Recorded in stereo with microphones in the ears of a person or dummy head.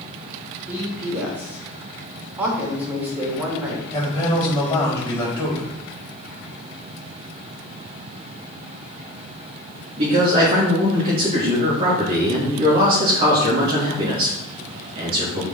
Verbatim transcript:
E P S. Hawkins may stay one night. And the panels in the lounge be left open. Because I find the woman considers you her property, and your loss has caused her much unhappiness. Answer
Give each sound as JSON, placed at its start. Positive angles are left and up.
{"t": 0.7, "sound": "a man speaking", "side_deg": -10, "distance_m": 2.5}
{"t": 3.9, "sound": "a man speaking", "side_deg": 15, "distance_m": 3.5}
{"t": 10.0, "sound": "a man speaking", "side_deg": -35, "distance_m": 2.5}